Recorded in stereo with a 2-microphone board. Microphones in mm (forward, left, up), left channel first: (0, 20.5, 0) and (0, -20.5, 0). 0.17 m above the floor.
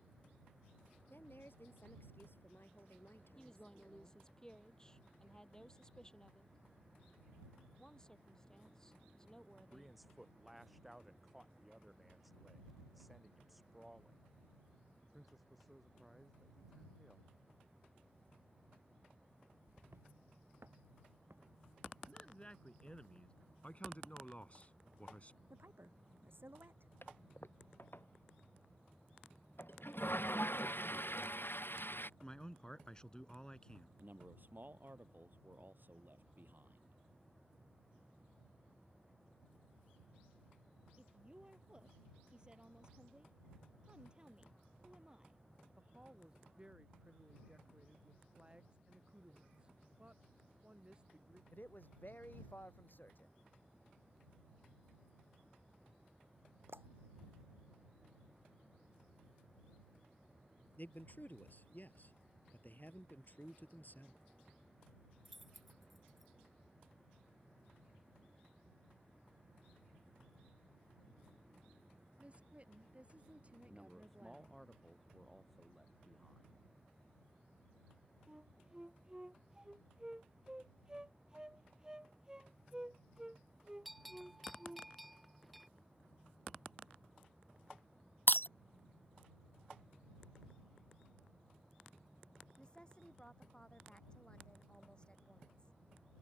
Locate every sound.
1.1 s a woman speaking: 70° left (ahead or behind)
3.4 s a woman speaking: 15° left (ahead or behind)
9.7 s a man speaking: centre (ahead or behind)
15.0 s a man speaking: centre (ahead or behind)
19.7 s footsteps: 80° right
22.1 s a man speaking: 30° left (ahead or behind)
23.6 s a man speaking: 35° left (ahead or behind)
25.5 s a woman speaking: 70° right (ahead or behind)
27.0 s a toilet flushing: 70° left (ahead or behind)
32.2 s a man speaking: 20° left (ahead or behind)
34.0 s a man speaking: 55° right (ahead or behind)
41.0 s a woman speaking: 25° right (ahead or behind)
45.8 s a woman speaking: 25° right (ahead or behind)
51.5 s a man speaking: 55° left (ahead or behind)
56.7 s a pop: 80° right
60.8 s a man speaking: 50° left (ahead or behind)
65.2 s keys jangling: centre (ahead or behind)
72.2 s a woman speaking: 35° right (ahead or behind)
73.7 s a man speaking: centre (ahead or behind)
78.3 s a flute: 20° right (ahead or behind)
83.8 s a bell: centre (ahead or behind)
88.3 s breaking glass: 65° left (ahead or behind)
92.6 s a woman speaking: 25° left (ahead or behind)